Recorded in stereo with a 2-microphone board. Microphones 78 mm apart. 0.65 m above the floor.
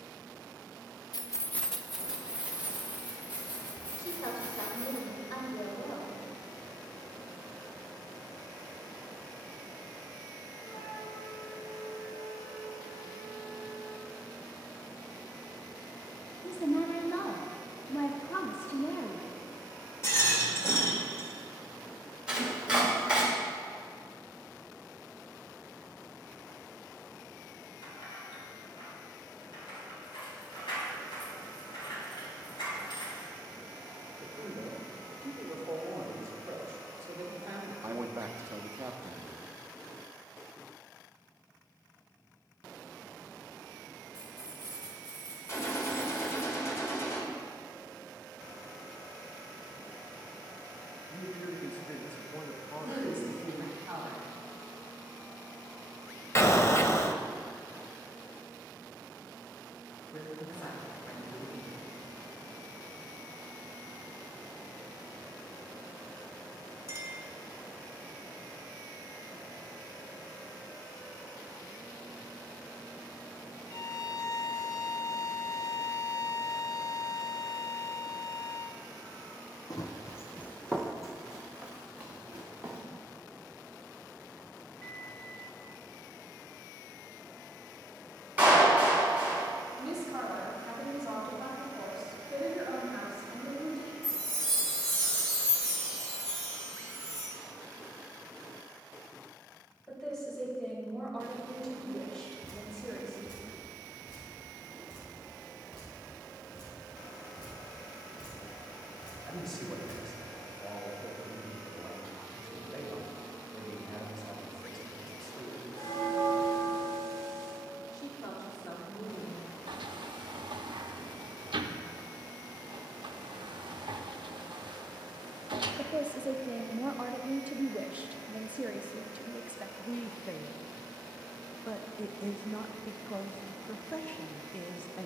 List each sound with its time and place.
1.1 s keys jangling: 55° left (ahead or behind), 0.6 m; by 5.0 s 30° right (ahead or behind), 4.5 m
4.0 s a woman speaking: 65° left (ahead or behind), 2 m
10.6 s a flute: 80° left, 2 m
16.4 s a woman speaking: 30° left (ahead or behind), 0.7 m
20.0 s a rattle: 35° left (ahead or behind), 1.9 m
22.3 s chopping: 15° right (ahead or behind), 2.5 m
27.8 s keys jangling: 75° left (ahead or behind), 3.5 m
34.1 s a man speaking: 35° right (ahead or behind), 1.8 m
37.8 s a man speaking: 35° right (ahead or behind), 0.6 m
44.1 s keys jangling: 50° right (ahead or behind), 2.5 m
45.5 s a gunshot: 40° left (ahead or behind), 1.6 m
51.1 s a man speaking: 20° left (ahead or behind), 1.0 m
52.8 s a woman speaking: 25° right (ahead or behind), 3.5 m
56.4 s an explosion: 40° left (ahead or behind), 0.6 m
59.9 s a man speaking: 20° left (ahead or behind), 2.0 m
66.9 s a clink: 45° right (ahead or behind), 2.0 m
73.7 s a violin: 50° left (ahead or behind), 0.5 m
79.7 s running footsteps: 55° left (ahead or behind), 1.3 m; by 82.8 s 25° right (ahead or behind), 3 m
84.8 s a microwave: 5° left (ahead or behind), 1.7 m
88.4 s a clap: 20° right (ahead or behind), 4 m
89.8 s a woman speaking: 5° right (ahead or behind), 4 m
94.0 s a chime: 5° left (ahead or behind), 4 m
99.9 s a woman speaking: 5° left (ahead or behind), 3.5 m
102.4 s dripping: 70° left (ahead or behind), 3 m
109.3 s a man speaking: 5° left (ahead or behind), 2 m
115.8 s a bell: 55° left (ahead or behind), 2.5 m
117.9 s a woman speaking: 50° left (ahead or behind), 1.5 m
119.7 s a sliding door: 80° right, 0.5 m
125.8 s a woman speaking: 20° right (ahead or behind), 0.6 m
129.8 s a woman speaking: 20° left (ahead or behind), 0.6 m